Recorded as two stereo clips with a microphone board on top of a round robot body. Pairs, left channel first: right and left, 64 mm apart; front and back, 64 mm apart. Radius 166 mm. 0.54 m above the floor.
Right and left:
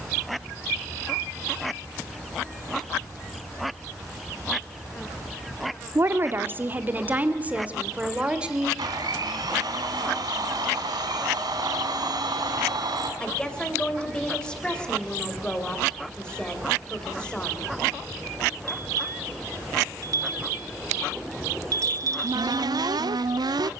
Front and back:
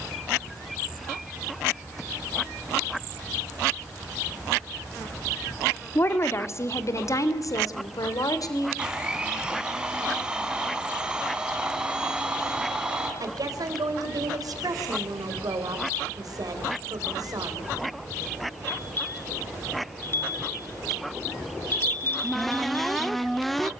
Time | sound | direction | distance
6.0 | a woman speaking | 50° left | 2 m
8.8 | a blender | 105° left | 3.5 m
13.2 | a woman speaking | 165° right | 4 m
18.7 | a bell | 55° left | 0.7 m
22.0 | a cupboard door | 90° left | 0.7 m